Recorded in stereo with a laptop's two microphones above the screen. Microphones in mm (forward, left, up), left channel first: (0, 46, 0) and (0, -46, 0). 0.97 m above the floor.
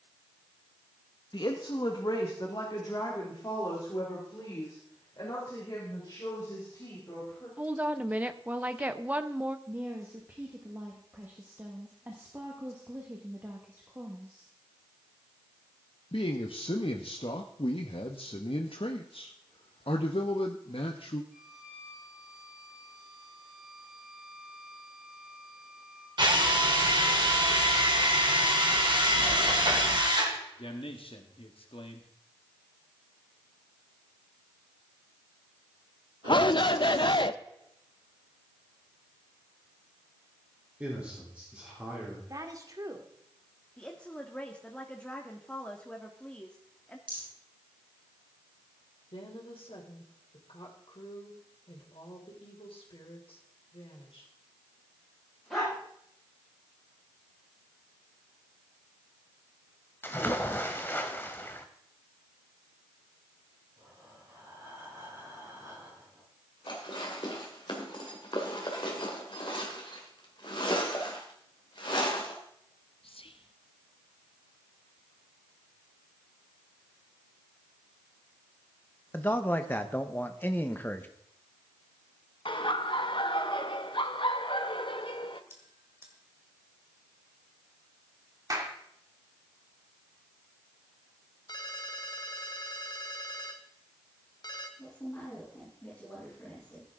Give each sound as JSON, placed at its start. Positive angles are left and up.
{"t": 1.3, "sound": "a woman speaking", "side_deg": 50, "distance_m": 0.9}
{"t": 7.6, "sound": "a woman speaking", "side_deg": -15, "distance_m": 0.6}
{"t": 9.7, "sound": "a woman speaking", "side_deg": -20, "distance_m": 1.4}
{"t": 16.1, "sound": "a man speaking", "side_deg": 75, "distance_m": 0.9}
{"t": 21.3, "sound": "a violin", "side_deg": 0, "distance_m": 4.0}
{"t": 26.2, "sound": "a drill", "side_deg": -55, "distance_m": 2.5}
{"t": 30.6, "sound": "a man speaking", "side_deg": 70, "distance_m": 1.3}
{"t": 36.3, "sound": "a shout", "side_deg": 60, "distance_m": 0.5}
{"t": 40.8, "sound": "a man speaking", "side_deg": -15, "distance_m": 3.0}
{"t": 42.3, "sound": "a woman speaking", "side_deg": -40, "distance_m": 2.0}
{"t": 43.8, "sound": "a woman speaking", "side_deg": 15, "distance_m": 1.6}
{"t": 47.1, "sound": "a rattle", "side_deg": -60, "distance_m": 6.5}
{"t": 49.1, "sound": "a woman speaking", "side_deg": 75, "distance_m": 3.0}
{"t": 55.5, "sound": "a dog barking", "side_deg": 0, "distance_m": 7.5}
{"t": 60.0, "sound": "a splash", "side_deg": 25, "distance_m": 1.4}
{"t": 63.8, "sound": "breathing", "side_deg": -40, "distance_m": 7.0}
{"t": 66.7, "sound": "dishes clattering", "side_deg": 55, "distance_m": 2.5}
{"t": 73.0, "sound": "whispering", "side_deg": 75, "distance_m": 0.9}
{"t": 79.1, "sound": "a man speaking", "side_deg": 20, "distance_m": 0.9}
{"t": 82.5, "sound": "laughter", "side_deg": 60, "distance_m": 0.9}
{"t": 85.5, "sound": "a bell", "side_deg": -25, "distance_m": 1.5}
{"t": 88.5, "sound": "a clap", "side_deg": -35, "distance_m": 2.5}
{"t": 91.5, "sound": "a ringtone", "side_deg": 45, "distance_m": 1.6}
{"t": 94.8, "sound": "a woman speaking", "side_deg": 20, "distance_m": 7.5}